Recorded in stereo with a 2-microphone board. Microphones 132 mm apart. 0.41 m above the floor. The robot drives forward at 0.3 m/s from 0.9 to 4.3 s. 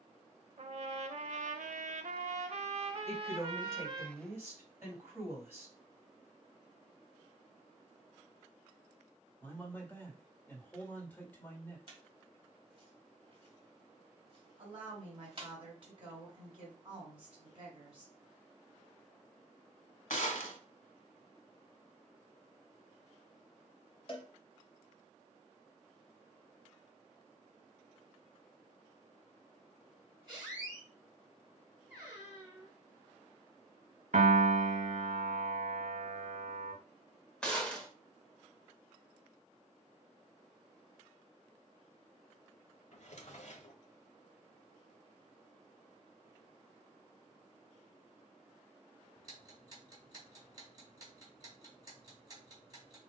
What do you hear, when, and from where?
0.6 s a trumpet: 60° right (ahead or behind), 0.6 m; by 4.1 s 35° right (ahead or behind), 0.9 m
3.1 s a woman speaking: 20° right (ahead or behind), 2.5 m
9.4 s a man speaking: 15° left (ahead or behind), 1.7 m
11.9 s a squeak: 40° right (ahead or behind), 1.4 m
14.6 s a woman speaking: 40° right (ahead or behind), 3.5 m
20.1 s a gunshot: 75° left (ahead or behind), 0.9 m
24.1 s a cowbell: 45° left (ahead or behind), 1.0 m
30.3 s a squeak: 35° right (ahead or behind), 2.5 m
34.1 s a piano: 70° right (ahead or behind), 0.8 m
37.4 s a gunshot: 10° left (ahead or behind), 1.3 m
42.9 s a drawer: 65° left (ahead or behind), 0.9 m
49.2 s ticking: 30° right (ahead or behind), 2.5 m